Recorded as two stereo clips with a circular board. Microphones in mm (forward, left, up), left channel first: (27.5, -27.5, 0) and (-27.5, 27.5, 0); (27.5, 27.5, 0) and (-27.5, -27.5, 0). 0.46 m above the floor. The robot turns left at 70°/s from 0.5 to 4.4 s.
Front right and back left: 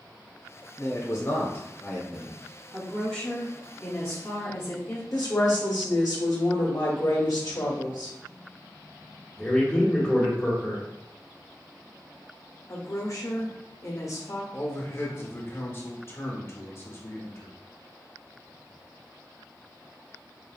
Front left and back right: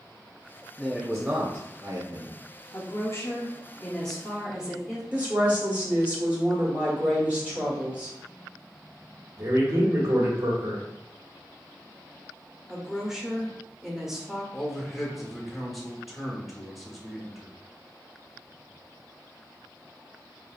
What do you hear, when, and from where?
0.8 s a man speaking: 20° right, 1.0 m; by 2.4 s 135° right, 1.0 m
2.7 s a woman speaking: 55° left, 0.9 m; by 5.0 s 60° right, 0.9 m
5.1 s a woman speaking: 70° right, 1.2 m
9.4 s a man speaking: 120° right, 1.7 m
12.7 s a woman speaking: 50° right, 1.0 m
14.5 s a man speaking: 45° right, 1.1 m